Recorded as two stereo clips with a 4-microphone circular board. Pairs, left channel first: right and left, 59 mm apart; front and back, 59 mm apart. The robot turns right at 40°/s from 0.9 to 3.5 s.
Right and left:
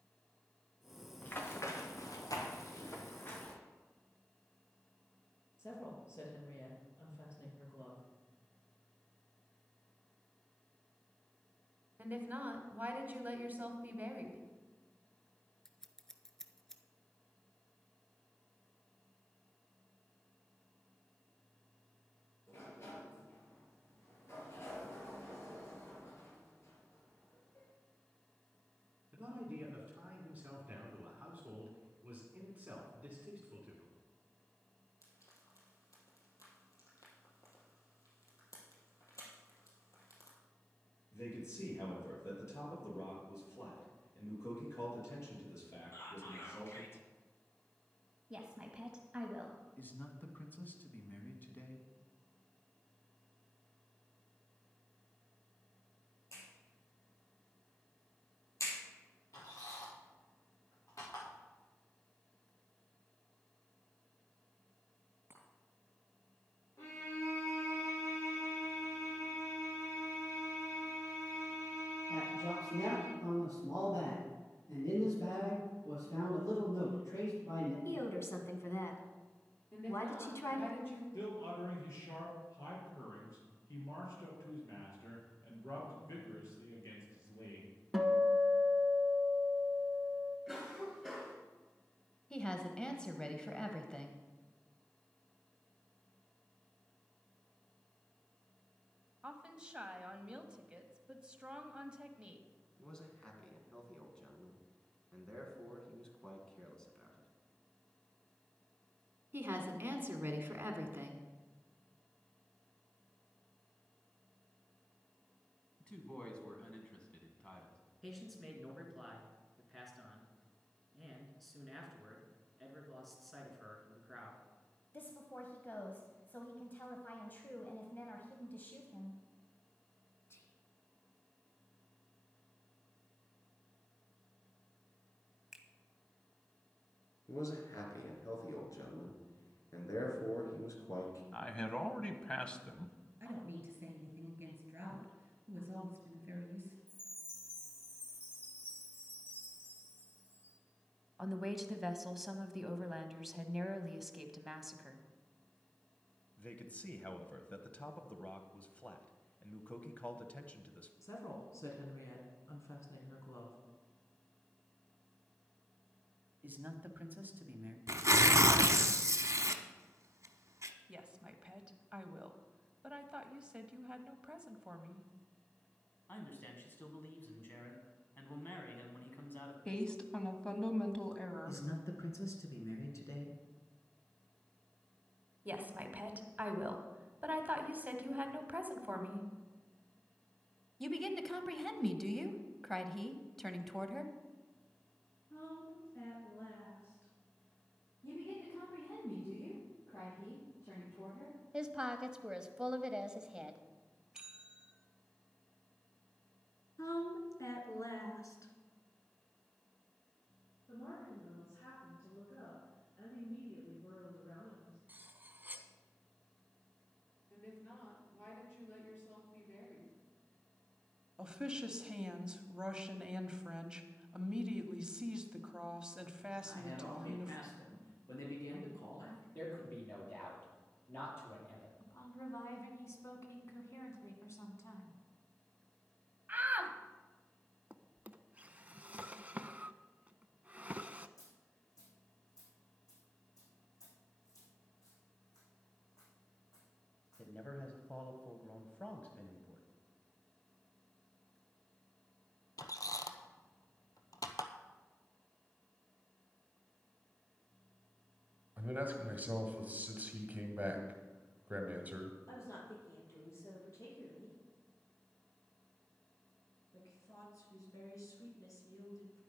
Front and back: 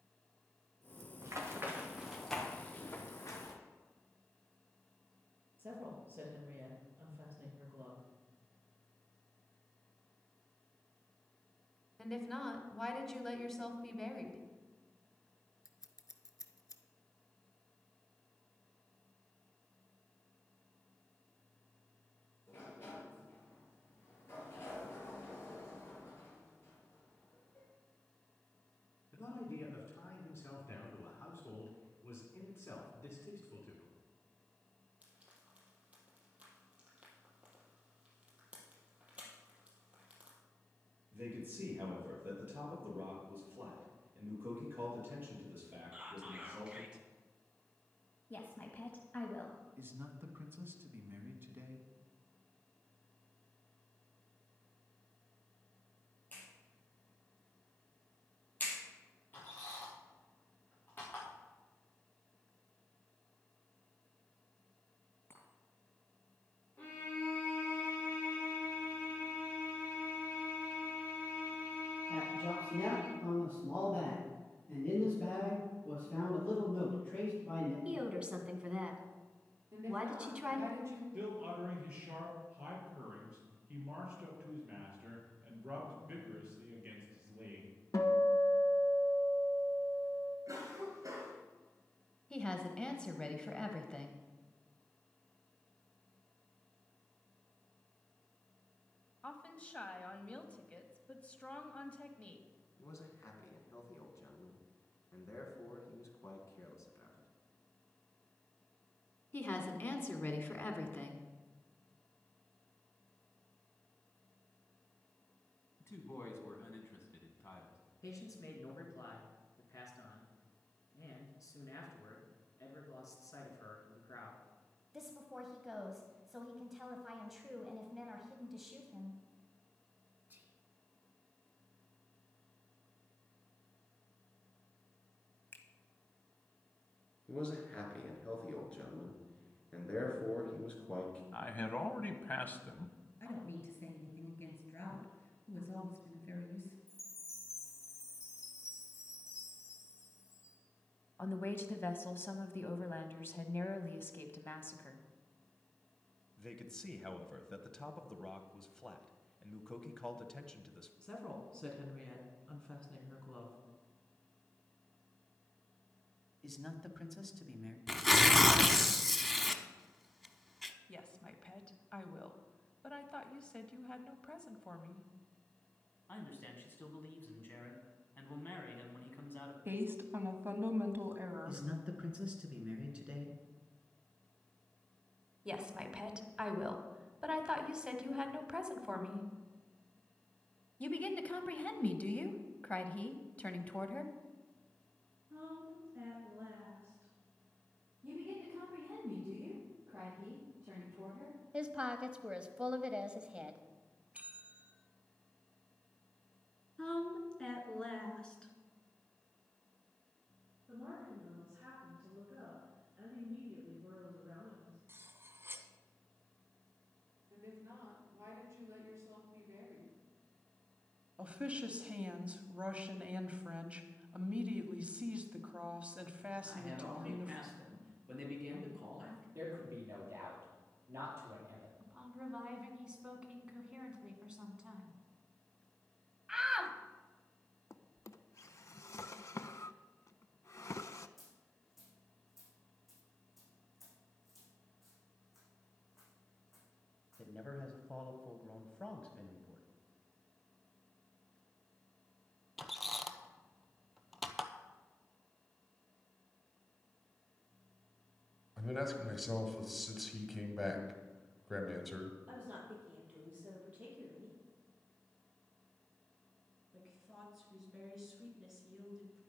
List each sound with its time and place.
1.2 s running footsteps: 150° right, 3.5 m; by 3.5 s 25° right, 5 m
5.6 s a woman speaking: 125° right, 4 m
12.0 s a woman speaking: 75° left, 1.7 m
15.7 s scissors: 5° right, 0.9 m
22.5 s a sliding door: 50° right, 4 m
29.1 s a man speaking: 30° left, 2.5 m
35.0 s frying: 115° right, 3.5 m
41.1 s a man speaking: 125° right, 7 m
45.9 s whispering: 110° right, 2.5 m
48.3 s a woman speaking: 25° left, 1.4 m
49.8 s a man speaking: 140° right, 1.9 m
56.3 s a clap: 65° right, 6.5 m
59.3 s a squeak: 60° right, 6 m
65.3 s a chime: 40° left, 3 m
66.8 s a violin: 60° right, 7.5 m
72.1 s a man speaking: 65° right, 6.5 m
77.8 s a woman speaking: 110° right, 2 m
79.7 s a woman speaking: 140° right, 5.5 m
81.1 s a man speaking: 115° right, 5.5 m
87.9 s a guitar: 5° left, 1.6 m
90.5 s a cough: 170° right, 2.5 m
92.3 s a woman speaking: 45° right, 1.2 m
99.2 s a woman speaking: 40° left, 1.3 m
102.8 s a man speaking: 15° right, 2.5 m
109.3 s a woman speaking: 40° left, 1.9 m
115.8 s a man speaking: 20° right, 2.5 m
118.0 s a man speaking: straight ahead, 3 m
124.9 s a woman speaking: 100° right, 1.3 m
130.3 s whispering: 125° right, 2.5 m
135.5 s a finger snap: 15° left, 1.3 m
137.3 s a man speaking: 75° right, 3.5 m
141.3 s a man speaking: 30° right, 1.2 m
143.2 s a woman speaking: 40° left, 4 m
146.9 s a chime: 40° right, 7.5 m
151.2 s a woman speaking: 10° left, 1.3 m
156.4 s a man speaking: 70° right, 1.0 m
161.0 s a woman speaking: 75° right, 2.5 m
166.4 s a man speaking: 80° left, 1.1 m
167.9 s tearing paper: 85° left, 0.9 m
170.9 s a woman speaking: 50° left, 1.1 m
176.1 s a man speaking: 45° right, 2.5 m
179.7 s a woman speaking: 155° right, 1.3 m
181.5 s a man speaking: 110° right, 2.5 m
185.4 s a woman speaking: 120° left, 1.3 m
190.8 s a woman speaking: 5° right, 1.1 m
195.3 s a woman speaking: 135° right, 3 m
198.0 s a woman speaking: 120° right, 6 m
201.5 s a woman speaking: 140° left, 1.0 m
204.1 s a bell: 155° left, 1.5 m
206.8 s a woman speaking: 75° right, 2.5 m
210.7 s a woman speaking: 115° right, 4 m
214.9 s cutlery clinking: 145° left, 1.1 m
217.3 s a woman speaking: 145° right, 5.5 m
221.2 s a woman speaking: 145° left, 1.2 m
226.4 s a man speaking: 100° right, 4 m
229.3 s a man speaking: 135° right, 6.5 m
231.8 s a woman speaking: 110° right, 2.5 m
236.3 s a shout: 105° left, 1.1 m
237.7 s a drawer: 30° left, 0.5 m
241.2 s a dropped coin: 95° right, 5.5 m
247.2 s a man speaking: 55° right, 1.1 m
252.6 s a squeak: 90° right, 0.9 m
258.6 s a man speaking: 90° left, 1.7 m
262.3 s a woman speaking: 120° right, 6.5 m
266.7 s a woman speaking: 100° right, 4.5 m